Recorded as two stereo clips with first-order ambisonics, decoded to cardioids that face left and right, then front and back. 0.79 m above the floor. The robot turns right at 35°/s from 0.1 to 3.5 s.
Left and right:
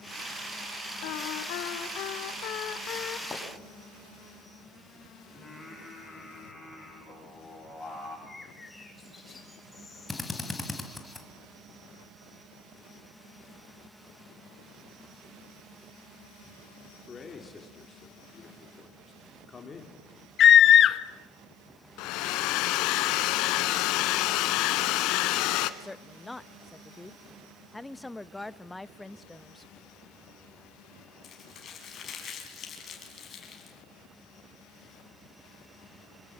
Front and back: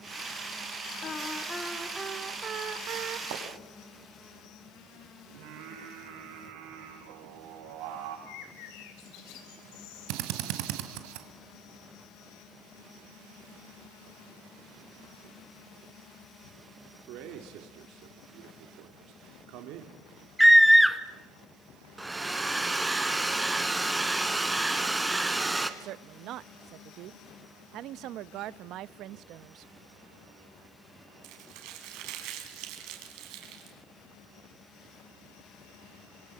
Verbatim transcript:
Pray, sisters, said the beautiful tortoise. Come in. Certainly not, said the Duke, having some regard for my friend Stoners.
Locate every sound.
1.0 s singing: 70° left, 1.8 m; by 3.2 s 145° left, 1.8 m
3.3 s a splash: 165° left, 4 m; by 3.4 s 170° left, 4 m
5.3 s singing: straight behind, 8 m
8.3 s a bird: 15° left, 4 m
10.1 s a drill: 170° left, 2 m
17.1 s a man speaking: 160° left, 2.5 m
20.4 s a scream: 95° left, 0.9 m
22.0 s a hair dryer: 100° left, 1.2 m
25.8 s a woman speaking: 170° left, 0.6 m
31.2 s crumpling: 150° left, 4 m